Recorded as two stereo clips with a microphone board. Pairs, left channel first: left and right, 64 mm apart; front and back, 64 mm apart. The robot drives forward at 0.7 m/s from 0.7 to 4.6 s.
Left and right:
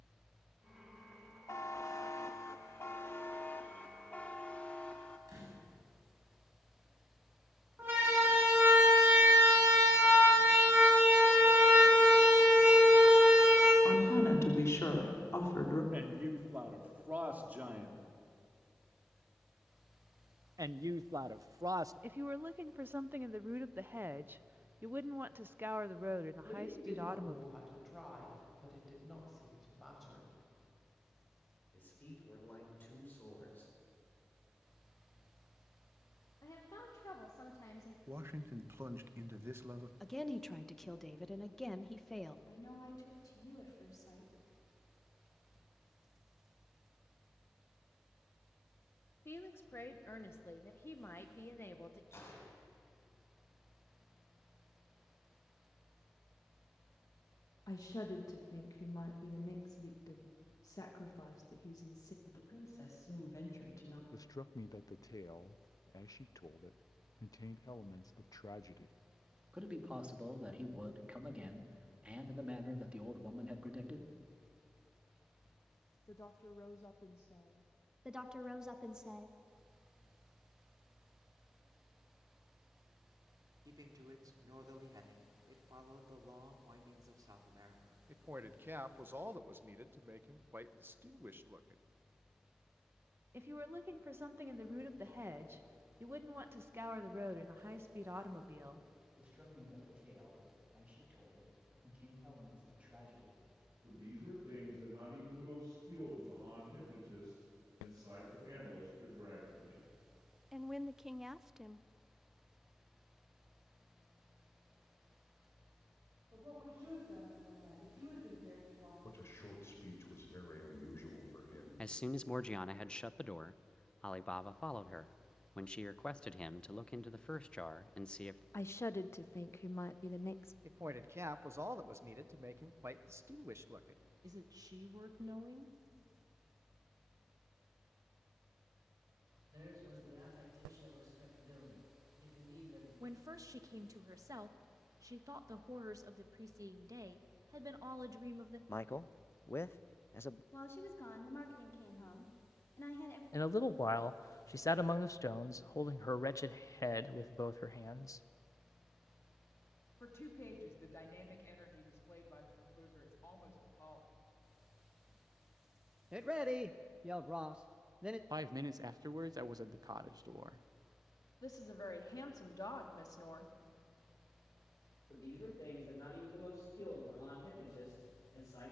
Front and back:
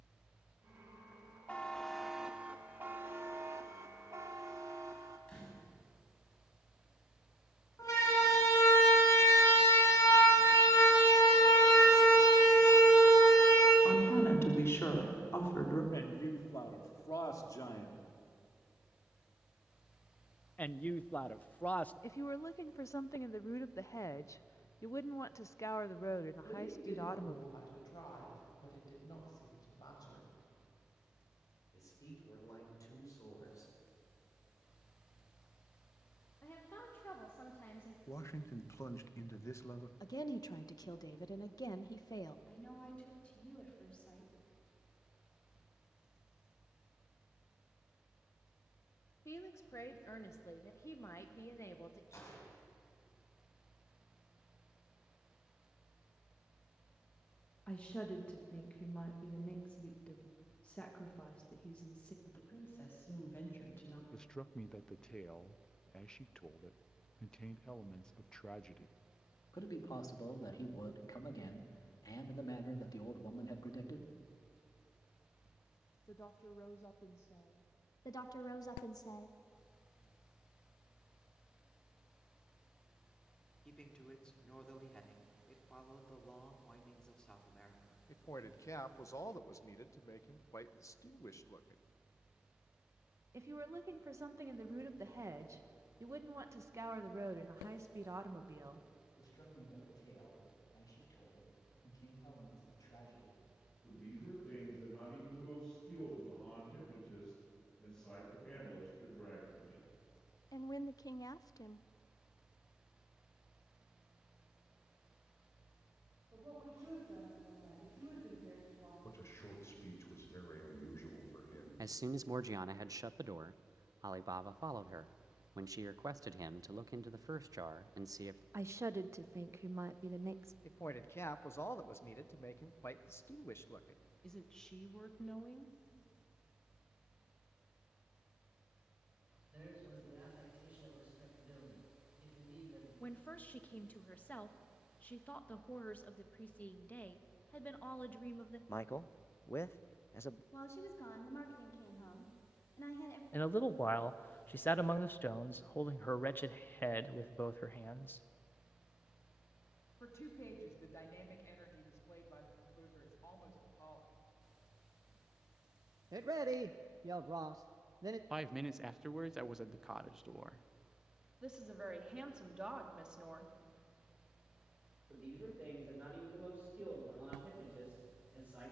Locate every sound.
1.5 s a buzzer: 65° left, 1.1 m; by 5.2 s 155° left, 2 m
5.3 s a door slam: 75° right, 9 m
7.8 s a siren: 35° right, 9.5 m; by 13.8 s 15° right, 6.5 m
13.8 s a woman speaking: 45° left, 3.5 m
15.9 s a man speaking: 30° right, 2.5 m
20.6 s a man speaking: 65° right, 0.5 m
22.0 s a woman speaking: 35° right, 0.7 m
26.4 s a woman speaking: straight ahead, 7 m
31.7 s a man speaking: 30° left, 5.5 m
36.4 s a woman speaking: 55° left, 1.7 m
38.1 s a man speaking: 40° right, 1.2 m
40.0 s a woman speaking: 5° left, 1.2 m
42.5 s a woman speaking: 70° left, 4.5 m
49.2 s a woman speaking: 40° left, 1.4 m
52.1 s a gunshot: 40° left, 6 m
57.7 s a woman speaking: 70° left, 2 m
62.2 s a woman speaking: 55° left, 7.5 m
64.1 s a man speaking: 80° left, 0.8 m
69.5 s a man speaking: 20° right, 2.5 m
76.1 s a woman speaking: 45° left, 1.4 m
78.0 s a woman speaking: 10° right, 1.3 m
83.7 s a man speaking: 80° right, 3 m
88.1 s a man speaking: 35° right, 1.1 m
93.3 s a woman speaking: 140° right, 1.5 m
99.2 s a man speaking: 20° right, 9 m
103.8 s a man speaking: 80° right, 10 m
110.5 s a woman speaking: 5° right, 0.6 m
116.3 s a woman speaking: 135° right, 5.5 m
119.0 s a man speaking: 45° left, 4.5 m
121.8 s a man speaking: 165° left, 0.7 m
128.5 s a woman speaking: 135° left, 0.7 m
130.6 s a man speaking: 50° right, 1.0 m
134.2 s a woman speaking: 80° right, 1.3 m
139.5 s a man speaking: 115° right, 7.5 m
143.0 s a woman speaking: 65° right, 1.2 m
148.7 s a man speaking: 45° left, 0.6 m
150.5 s a woman speaking: 40° left, 2.5 m
153.3 s a man speaking: 55° left, 0.6 m
160.0 s a woman speaking: 45° left, 3 m
166.1 s a man speaking: 165° right, 0.6 m
168.3 s a man speaking: 100° right, 0.8 m
171.4 s a woman speaking: 105° left, 2.5 m
175.1 s a man speaking: 115° left, 5 m